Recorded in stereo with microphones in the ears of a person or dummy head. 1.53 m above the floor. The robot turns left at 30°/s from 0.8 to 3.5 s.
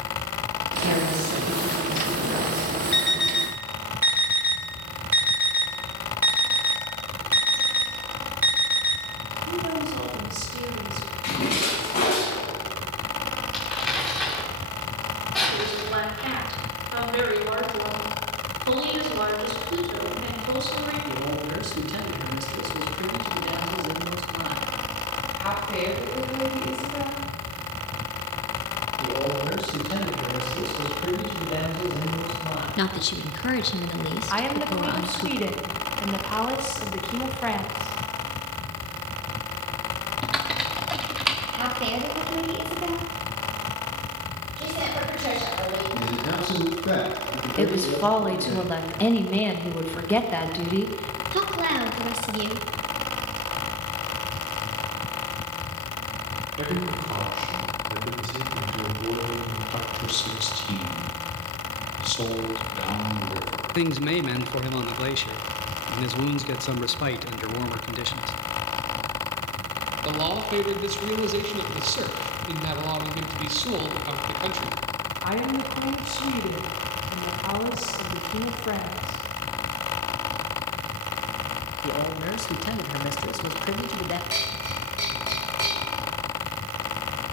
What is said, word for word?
Not that she would encourage him in the least. I am the Queen of Sweden, in the palace of the King of France. How fair did the Lady Isabel? She sent for Patricia early. It is an absolute fact. It was folly to elect any man who would forget that duty. Talk loud, the rest of you. Every precaution had been taken to avoid Doctor sixteen. Sold down the river. Things may mend for him on the glacier, and his wounds get some respite under warmer conditions. The law favored this realization of the serf in not allowing him to be sold out of the country. I am the Queen of Sweden, in the palace of the King of France. The old nurse who tended her mistress was privy to the death.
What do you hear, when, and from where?
0.8 s a woman speaking: 110° right, 7 m; by 2.7 s 170° right, 7 m
2.9 s an alarm: 5° left (ahead or behind), 3 m; by 9.0 s 15° right (ahead or behind), 3 m
9.5 s a woman speaking: 75° right (ahead or behind), 2.5 m
11.2 s a splash: 45° left (ahead or behind), 2 m
13.5 s crumpling: 5° right (ahead or behind), 4 m
15.5 s a woman speaking: 85° right, 4.5 m
21.1 s a man speaking: 85° right, 3 m
25.4 s a woman speaking: 5° left (ahead or behind), 7 m
29.0 s a man speaking: 30° left (ahead or behind), 6.5 m
32.8 s a woman speaking: 50° left (ahead or behind), 0.7 m
34.3 s a woman speaking: 10° left (ahead or behind), 1.5 m
40.2 s typing on a keyboard: 5° right (ahead or behind), 1.4 m
41.5 s a woman speaking: 35° right (ahead or behind), 1.2 m
44.6 s a woman speaking: 25° right (ahead or behind), 7.5 m
45.9 s a man speaking: 70° left (ahead or behind), 2 m
47.6 s a woman speaking: 5° left (ahead or behind), 1.6 m
51.3 s a woman speaking: 45° right (ahead or behind), 1.6 m
56.6 s a man speaking: 30° right (ahead or behind), 2 m
59.7 s a man speaking: 30° left (ahead or behind), 2.5 m
63.8 s a man speaking: 55° left (ahead or behind), 0.5 m
70.0 s a man speaking: 40° right (ahead or behind), 1.3 m
75.2 s a woman speaking: 80° left, 1.0 m
81.8 s a man speaking: 60° left (ahead or behind), 0.8 m
84.3 s a bell: 15° right (ahead or behind), 3 m